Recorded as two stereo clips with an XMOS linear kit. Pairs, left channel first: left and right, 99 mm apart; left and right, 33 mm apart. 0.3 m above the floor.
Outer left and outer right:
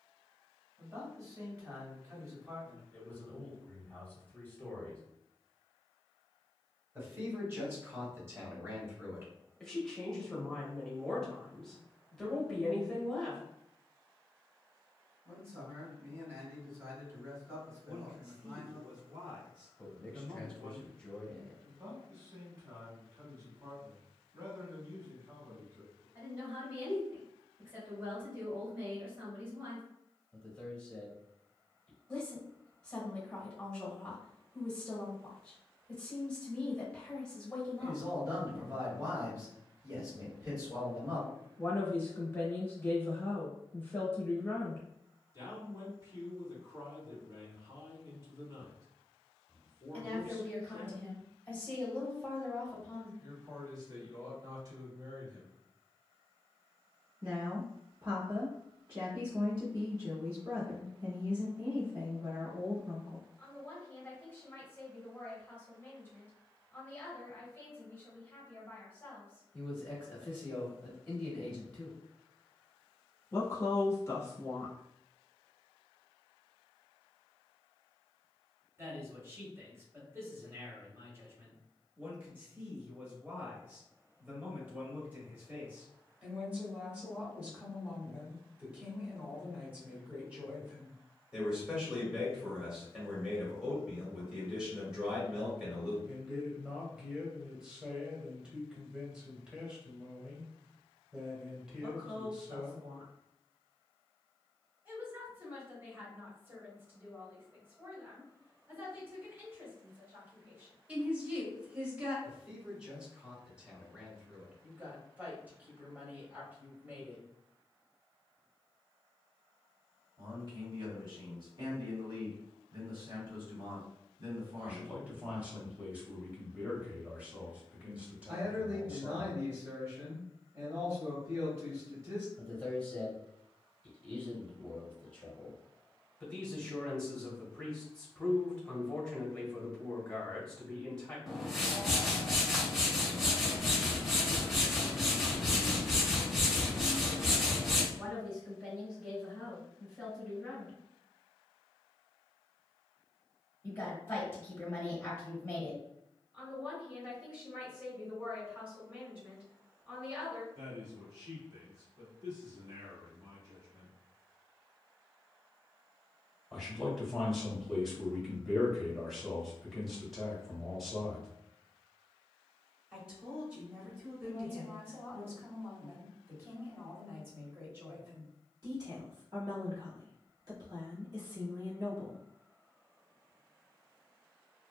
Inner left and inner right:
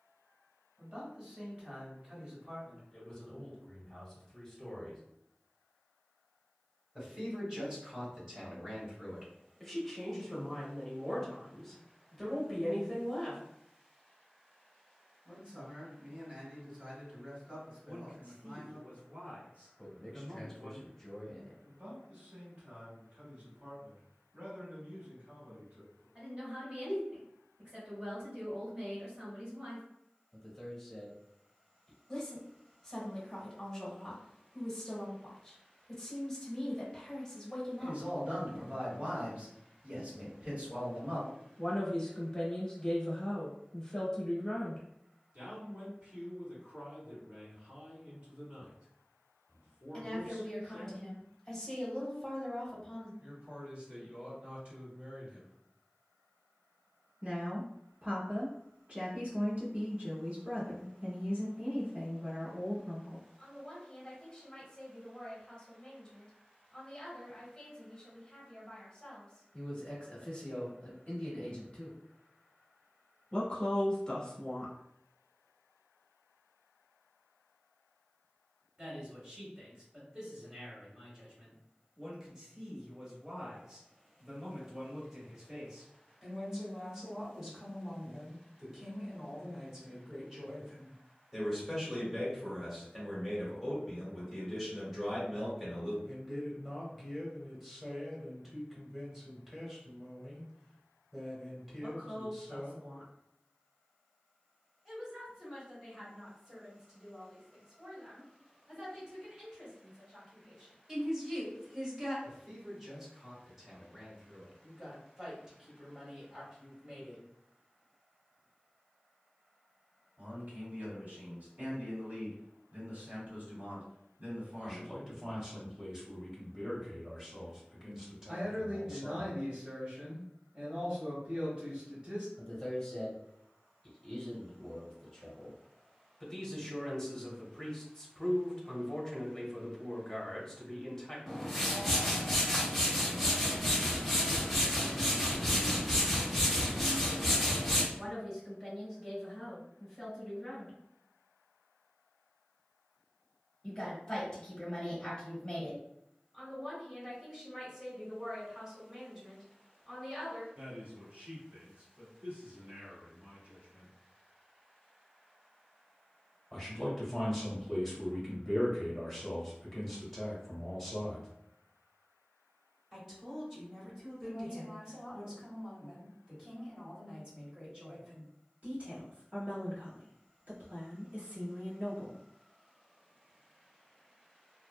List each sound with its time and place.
0.8 s a man speaking: 30° right (ahead or behind), 1.6 m
2.9 s a man speaking: 20° left (ahead or behind), 1.5 m
7.0 s a man speaking: 25° right (ahead or behind), 1.4 m
9.6 s a woman speaking: 5° left (ahead or behind), 0.9 m
15.2 s a man speaking: 30° right (ahead or behind), 1.7 m
17.8 s a man speaking: 50° right (ahead or behind), 1.6 m
19.8 s a man speaking: 10° left (ahead or behind), 0.9 m
21.6 s a man speaking: 45° right (ahead or behind), 1.2 m
26.1 s a woman speaking: 30° right (ahead or behind), 1.2 m
30.3 s a man speaking: 10° left (ahead or behind), 0.9 m
32.1 s a woman speaking: 10° left (ahead or behind), 1.0 m
37.8 s a man speaking: 40° right (ahead or behind), 1.9 m
41.6 s a woman speaking: 20° left (ahead or behind), 1.0 m
45.3 s a man speaking: 35° right (ahead or behind), 2.0 m
49.9 s a woman speaking: 20° left (ahead or behind), 1.1 m
53.2 s a man speaking: 40° right (ahead or behind), 1.9 m
57.2 s a woman speaking: 50° right (ahead or behind), 1.3 m
63.4 s a woman speaking: 25° left (ahead or behind), 1.0 m
69.5 s a man speaking: 20° left (ahead or behind), 0.9 m
73.3 s a woman speaking: 30° left (ahead or behind), 1.0 m
78.8 s a man speaking: 25° right (ahead or behind), 1.1 m
82.0 s a man speaking: 20° right (ahead or behind), 0.9 m
86.2 s a woman speaking: 15° right (ahead or behind), 1.1 m
91.3 s a man speaking: 10° right (ahead or behind), 1.3 m
96.0 s a man speaking: 10° right (ahead or behind), 1.1 m
101.8 s a woman speaking: 50° right (ahead or behind), 1.8 m
104.8 s a woman speaking: 25° right (ahead or behind), 1.4 m
110.9 s a woman speaking: 15° right (ahead or behind), 1.0 m
112.2 s a man speaking: 10° right (ahead or behind), 1.0 m
114.6 s a woman speaking: 15° right (ahead or behind), 1.2 m
120.2 s a man speaking: 55° right (ahead or behind), 1.9 m
124.6 s a man speaking: 15° right (ahead or behind), 0.9 m
128.3 s a man speaking: 35° right (ahead or behind), 1.1 m
132.4 s a man speaking: 15° left (ahead or behind), 1.2 m
136.2 s a man speaking: 5° left (ahead or behind), 1.4 m
141.3 s a whoosh: centre (ahead or behind), 0.7 m
148.0 s a woman speaking: 10° right (ahead or behind), 1.5 m
153.6 s a woman speaking: 25° left (ahead or behind), 0.9 m
156.3 s a woman speaking: 15° right (ahead or behind), 1.2 m
160.6 s a man speaking: 55° right (ahead or behind), 1.5 m
166.5 s a man speaking: centre (ahead or behind), 1.2 m
172.9 s a woman speaking: 10° right (ahead or behind), 1.1 m
174.2 s a woman speaking: 25° right (ahead or behind), 1.4 m
178.6 s a woman speaking: 45° right (ahead or behind), 1.5 m